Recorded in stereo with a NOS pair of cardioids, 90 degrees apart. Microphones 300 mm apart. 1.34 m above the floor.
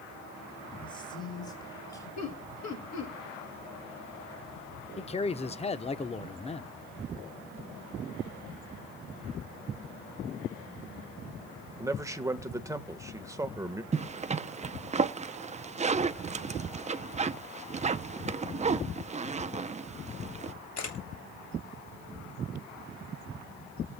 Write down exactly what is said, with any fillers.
He carries his head like a lord of men. Whenever she went to the temple, she saw her mutiny.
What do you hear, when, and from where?
0.7 s a man speaking: 15° left, 6 m; by 2.1 s 10° left, 5.5 m
2.2 s laughter: 55° left, 8.5 m
5.0 s a man speaking: 20° left, 0.9 m
11.8 s a man speaking: 10° right, 1.4 m
13.9 s a zipper: 25° right, 0.6 m
20.8 s a camera shutter: 55° left, 3 m